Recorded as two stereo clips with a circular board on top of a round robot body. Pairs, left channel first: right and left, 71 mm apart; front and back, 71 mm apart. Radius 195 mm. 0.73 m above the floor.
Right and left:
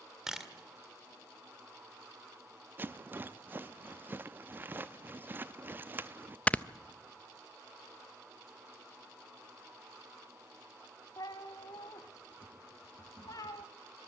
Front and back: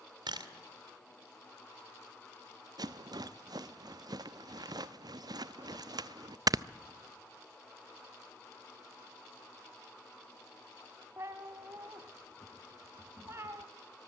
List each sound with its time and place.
0.3 s a camera shutter: 175° left, 1.8 m
2.8 s a rattle: 155° left, 0.6 m
6.5 s snoring: 160° right, 0.7 m
11.2 s a cat meowing: 130° right, 0.7 m